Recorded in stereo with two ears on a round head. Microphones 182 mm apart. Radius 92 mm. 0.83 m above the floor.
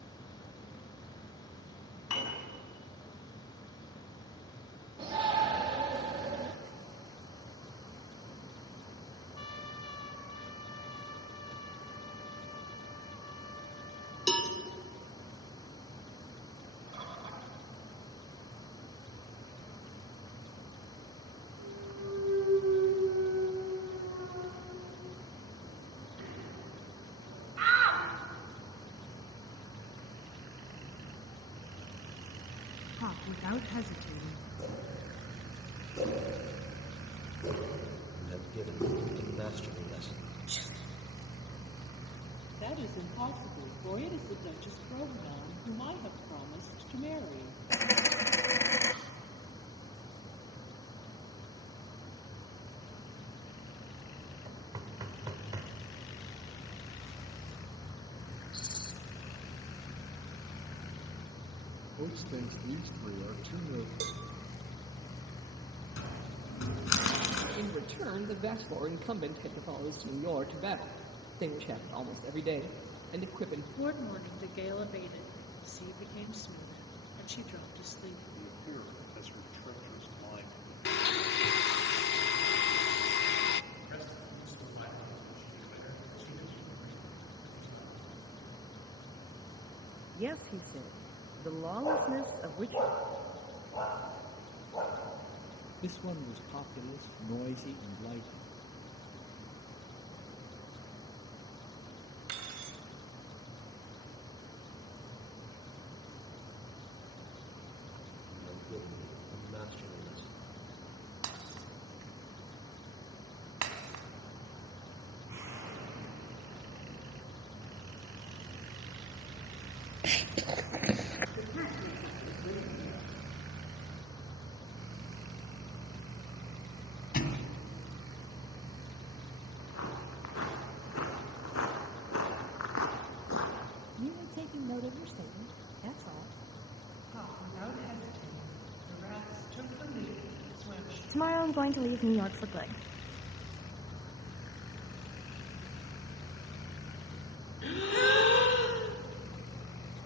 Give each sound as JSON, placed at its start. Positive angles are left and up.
{"t": 2.1, "sound": "a piano", "side_deg": 85, "distance_m": 7.5}
{"t": 5.0, "sound": "a shout", "side_deg": -25, "distance_m": 1.3}
{"t": 9.3, "sound": "a trumpet", "side_deg": 25, "distance_m": 2.0}
{"t": 14.3, "sound": "a cowbell", "side_deg": 5, "distance_m": 2.0}
{"t": 16.9, "sound": "a bird", "side_deg": -25, "distance_m": 7.5}
{"t": 21.6, "sound": "a clunk", "side_deg": -60, "distance_m": 9.5}
{"t": 27.6, "sound": "a shout", "side_deg": -80, "distance_m": 3.5}
{"t": 33.0, "sound": "a woman speaking", "side_deg": 65, "distance_m": 0.7}
{"t": 34.6, "sound": "a whoosh", "side_deg": 15, "distance_m": 8.0}
{"t": 38.1, "sound": "a man speaking", "side_deg": 5, "distance_m": 3.0}
{"t": 40.5, "sound": "a sneeze", "side_deg": -35, "distance_m": 5.5}
{"t": 42.6, "sound": "a woman speaking", "side_deg": 30, "distance_m": 1.5}
{"t": 47.7, "sound": "a dropped coin", "side_deg": 15, "distance_m": 0.8}
{"t": 54.5, "sound": "knocking", "side_deg": -20, "distance_m": 1.7}
{"t": 58.5, "sound": "a rattle", "side_deg": 25, "distance_m": 1.6}
{"t": 62.0, "sound": "a man speaking", "side_deg": -25, "distance_m": 1.3}
{"t": 64.0, "sound": "a cowbell", "side_deg": -55, "distance_m": 1.7}
{"t": 66.0, "sound": "a cupboard door", "side_deg": 75, "distance_m": 5.0}
{"t": 67.6, "sound": "a man speaking", "side_deg": -25, "distance_m": 0.9}
{"t": 73.8, "sound": "a woman speaking", "side_deg": 55, "distance_m": 1.4}
{"t": 78.3, "sound": "a man speaking", "side_deg": 35, "distance_m": 1.7}
{"t": 80.8, "sound": "a blender", "side_deg": 55, "distance_m": 0.6}
{"t": 83.7, "sound": "a man speaking", "side_deg": 70, "distance_m": 6.0}
{"t": 90.2, "sound": "a woman speaking", "side_deg": -10, "distance_m": 0.5}
{"t": 91.8, "sound": "a dog barking", "side_deg": 15, "distance_m": 6.5}
{"t": 95.8, "sound": "a man speaking", "side_deg": 35, "distance_m": 0.6}
{"t": 102.3, "sound": "cutlery clinking", "side_deg": -60, "distance_m": 3.0}
{"t": 108.3, "sound": "a man speaking", "side_deg": 5, "distance_m": 3.0}
{"t": 111.2, "sound": "breaking glass", "side_deg": -80, "distance_m": 2.5}
{"t": 115.3, "sound": "an explosion", "side_deg": -15, "distance_m": 5.5}
{"t": 120.0, "sound": "running footsteps", "side_deg": -40, "distance_m": 1.0}
{"t": 121.4, "sound": "a woman speaking", "side_deg": 65, "distance_m": 3.0}
{"t": 127.1, "sound": "a thud", "side_deg": 50, "distance_m": 2.5}
{"t": 129.5, "sound": "footsteps", "side_deg": 65, "distance_m": 6.0}
{"t": 134.0, "sound": "a man speaking", "side_deg": -30, "distance_m": 0.7}
{"t": 137.1, "sound": "a woman speaking", "side_deg": 5, "distance_m": 3.5}
{"t": 141.1, "sound": "a woman speaking", "side_deg": 15, "distance_m": 0.6}
{"t": 147.6, "sound": "a gasp", "side_deg": 55, "distance_m": 1.8}